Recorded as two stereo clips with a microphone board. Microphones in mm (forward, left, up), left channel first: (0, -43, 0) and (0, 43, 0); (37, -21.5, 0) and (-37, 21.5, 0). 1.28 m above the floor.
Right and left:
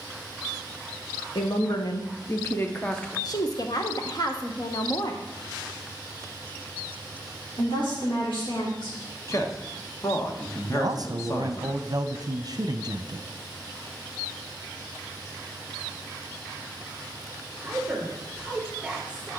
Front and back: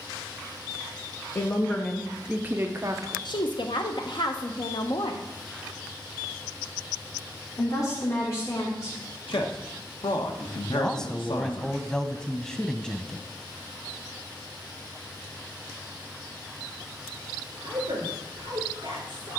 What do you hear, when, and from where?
1.4 s a woman speaking: 80° right, 1.0 m; by 3.1 s 170° right, 1.2 m
3.2 s a woman speaking: 50° right, 1.1 m
7.6 s a woman speaking: 75° right, 4 m
9.3 s a man speaking: 40° right, 1.2 m
10.7 s a man speaking: 50° left, 0.7 m
17.6 s a woman speaking: 170° left, 3.5 m